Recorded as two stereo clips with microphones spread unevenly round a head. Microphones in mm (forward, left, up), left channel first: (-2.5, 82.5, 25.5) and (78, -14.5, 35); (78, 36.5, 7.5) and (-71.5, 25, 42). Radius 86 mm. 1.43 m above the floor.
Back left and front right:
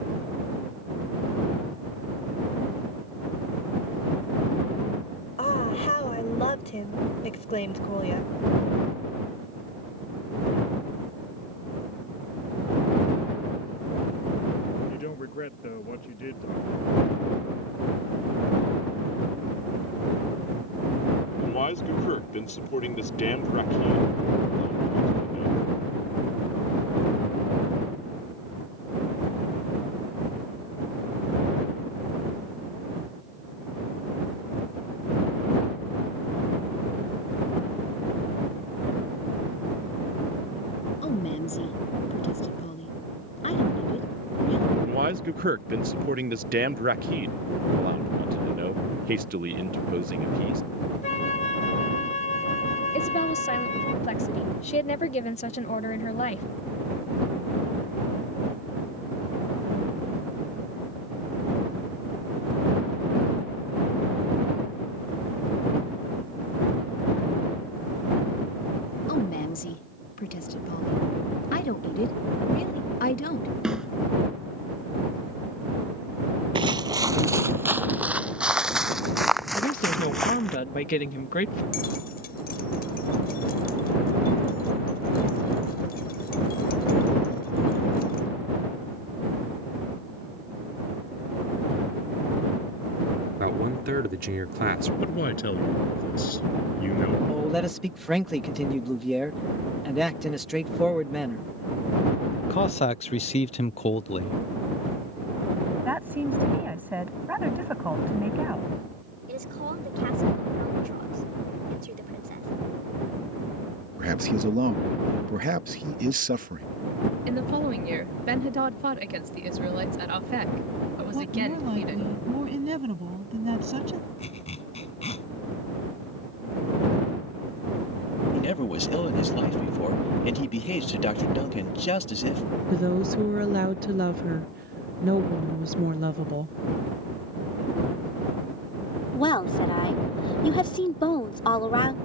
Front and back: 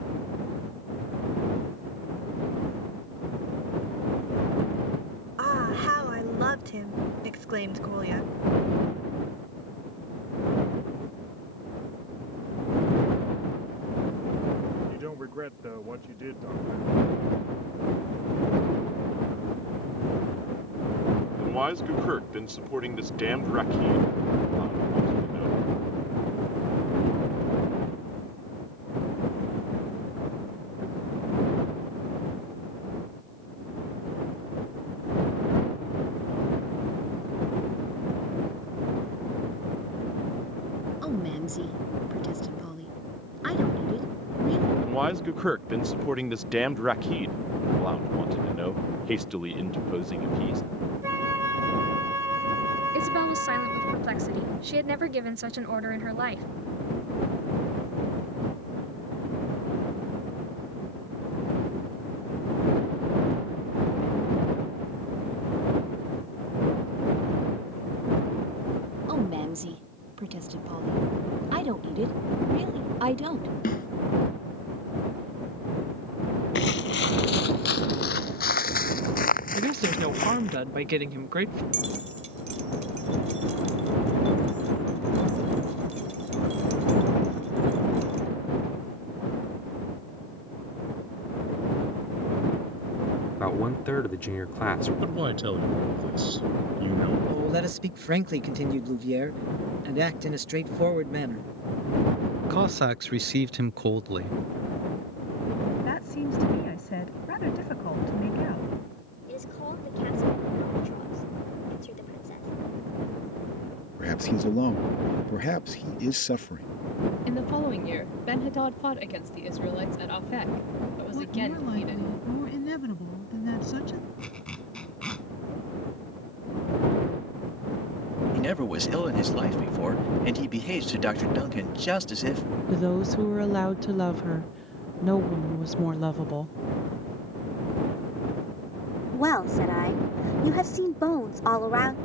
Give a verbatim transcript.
Ah, how I loved him! Exclaimed Kolya. You don't regret, though, what you did, Doctor? Why's Gukurt been supporting this damned raccoon? Oh, Mamsie, protested Polly. I don't do it. Really? Why's Gukurt been supporting this damned raccoon? Blount wanted to know, hastily interposing a piece. Isabelle was silent with perplexity. She had never given such an order in her life. Oh, Mamsie, protested Polly. I don't eat it. Really, I don't. At least there's no harm done by getting him grapefruit. About one-third of the junior class. But why tell you all this? You know... Oh, let us speak frankly, continued Louvière, and act in a straightforward manner. Cossacks received him coldly. That seems to me, I said, rather difficult to make out. It is called the Castle of the Albatross, answered the princess. Perhaps he is alone. Perhaps he is suffering. In the following year, Ben-Hadad fought against the Israelites at Afek, but was what again more defeated. Likely, more inevitable than that such a... He never was ill in his life before, and he behaves to Doctor Duncan just as if... For those who were allowed to love her, no one was more lovable. Well, said I, you have seen bones all around...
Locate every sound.
5.4 s a woman speaking: 175° right
14.9 s a man speaking: 115° left
21.4 s a man speaking: 105° left
41.0 s a woman speaking: 95° left
44.8 s a man speaking: 90° right
51.0 s a flute: 135° left
52.9 s a woman speaking: 175° left
69.1 s a woman speaking: 135° left
73.6 s a snare drum: 35° left
76.5 s footsteps: 15° right; by 80.5 s 45° left
79.5 s a woman speaking: 160° left
81.7 s keys jangling: 145° left
93.4 s a man speaking: 80° right
95.0 s a man speaking: 130° left
97.3 s a man speaking: 140° right
102.5 s a man speaking: 165° left
105.8 s a woman speaking: 25° left
109.3 s a woman speaking: 45° right
114.0 s a man speaking: 40° right
117.3 s a woman speaking: 50° right
121.1 s a woman speaking: 15° right
124.2 s a zipper: 90° left
128.3 s a man speaking: 95° left
132.7 s a woman speaking: 90° right
139.1 s a woman speaking: 80° left